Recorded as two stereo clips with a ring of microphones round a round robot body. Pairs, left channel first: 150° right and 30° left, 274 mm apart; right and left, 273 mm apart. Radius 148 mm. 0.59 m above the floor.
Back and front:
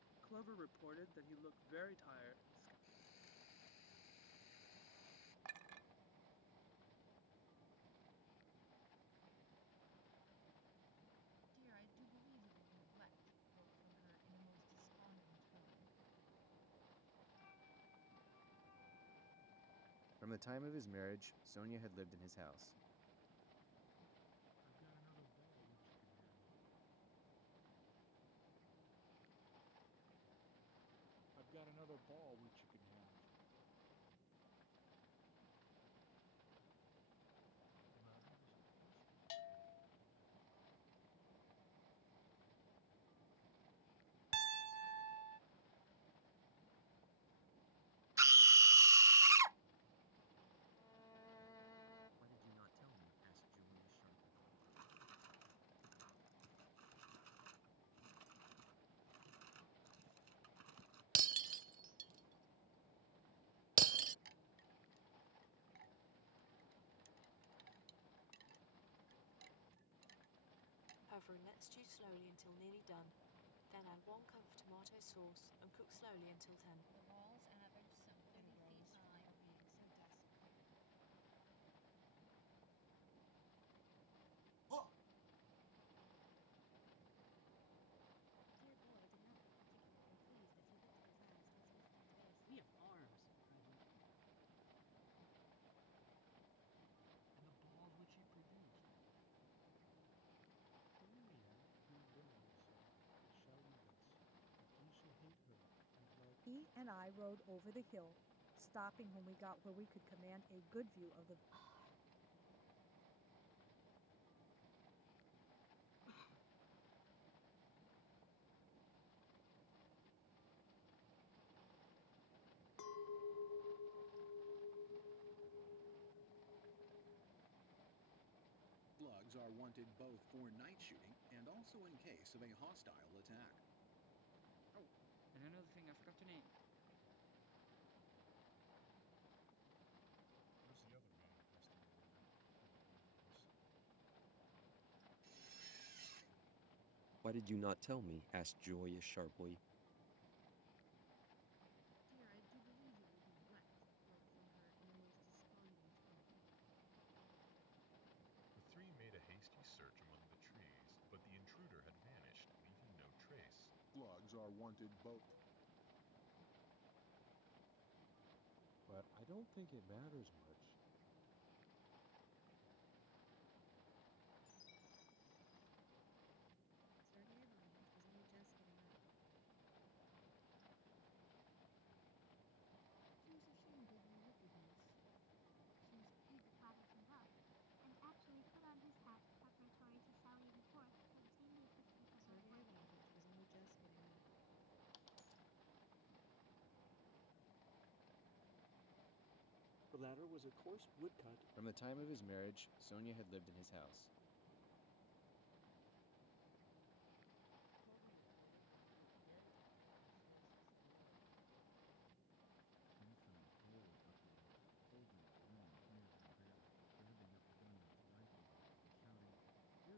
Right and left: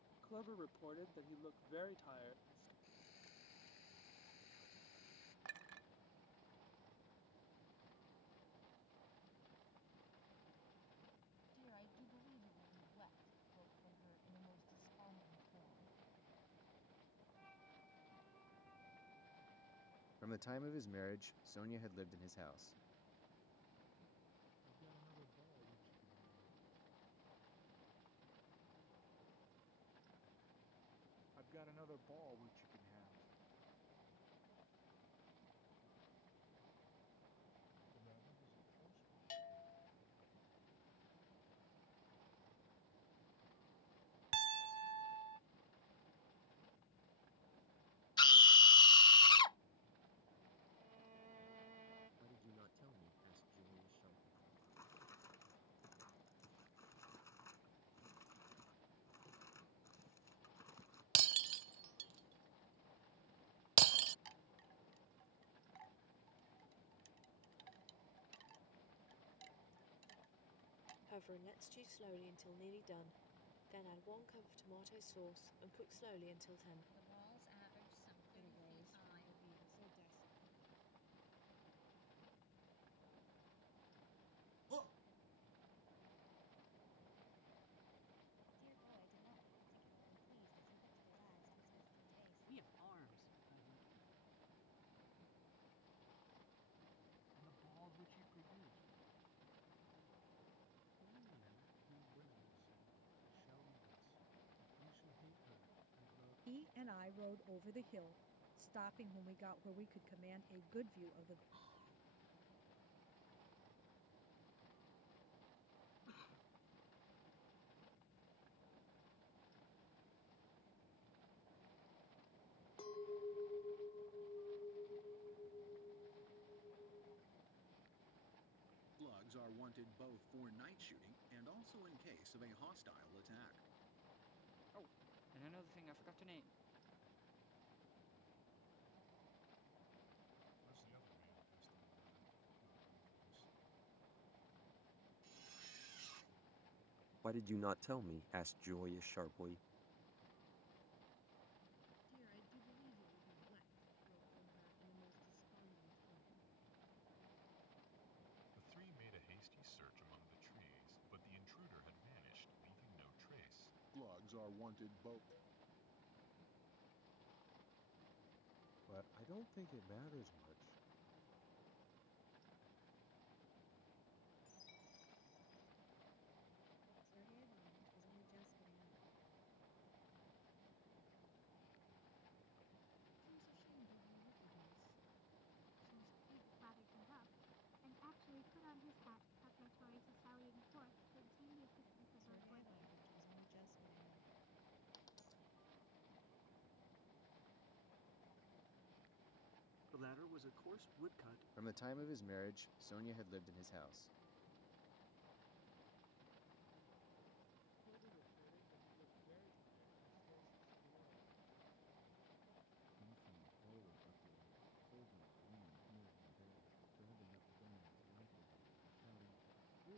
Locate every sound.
0.2 s a woman speaking: 155° right
2.8 s sawing: 120° right
5.5 s a clink: 50° left
11.5 s a woman speaking: 15° right
17.3 s a flute: straight behind
20.2 s a man speaking: 30° right
24.6 s a man speaking: 165° left
31.4 s a man speaking: 30° left
37.9 s a man speaking: 155° right
39.3 s a bell: 150° right
44.3 s a piano: 65° left
48.2 s a scream: 35° right
50.7 s a violin: 140° left
52.2 s a man speaking: 20° left
54.4 s a drawer: 10° right
61.1 s breaking glass: 90° left
64.2 s a chime: 85° left
71.1 s a woman speaking: 150° right
76.9 s a woman speaking: 35° right
78.3 s a woman speaking: 150° right
84.7 s a shout: 40° left
88.5 s a woman speaking: 100° right
92.5 s a man speaking: 115° right
97.4 s a man speaking: 5° right
101.0 s a man speaking: 140° left
106.5 s a woman speaking: 100° left
111.5 s whispering: 20° left
116.1 s a cough: 125° right
122.8 s a clink: 160° right
129.0 s a man speaking: 70° left
134.7 s a man speaking: straight ahead
140.6 s a man speaking: 85° left
145.2 s a zipper: 85° left
147.2 s a man speaking: 20° left
152.1 s a woman speaking: 25° right
158.6 s a man speaking: 80° left
163.9 s a man speaking: 150° left
165.3 s a cowbell: 140° right
168.9 s a man speaking: 25° right
174.5 s a chime: 120° right
177.1 s a woman speaking: 25° right
183.2 s a woman speaking: 95° right
186.6 s a woman speaking: 5° left
192.2 s a woman speaking: 95° right
194.9 s a dropped coin: 170° right
199.9 s a man speaking: 95° left
201.6 s a man speaking: 135° right
207.8 s a woman speaking: 140° right
213.0 s a man speaking: 160° left